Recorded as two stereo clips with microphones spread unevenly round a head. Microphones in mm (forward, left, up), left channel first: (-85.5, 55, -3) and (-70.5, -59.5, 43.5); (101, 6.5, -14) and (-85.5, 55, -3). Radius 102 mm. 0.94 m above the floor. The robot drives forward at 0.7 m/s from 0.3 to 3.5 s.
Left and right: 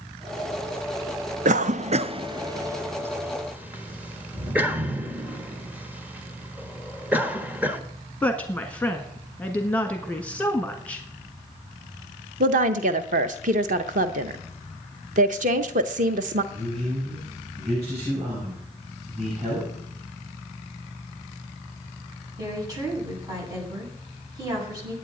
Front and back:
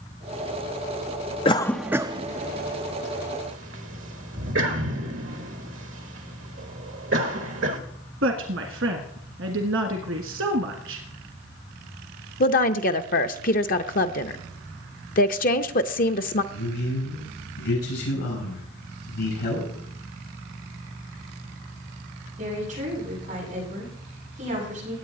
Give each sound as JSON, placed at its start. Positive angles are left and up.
{"t": 1.4, "sound": "a cough", "azimuth_deg": -65, "distance_m": 0.5}
{"t": 8.2, "sound": "a woman speaking", "azimuth_deg": 165, "distance_m": 1.4}
{"t": 12.4, "sound": "a woman speaking", "azimuth_deg": -50, "distance_m": 0.7}
{"t": 16.5, "sound": "a man speaking", "azimuth_deg": -25, "distance_m": 6.5}
{"t": 22.4, "sound": "a woman speaking", "azimuth_deg": -140, "distance_m": 8.5}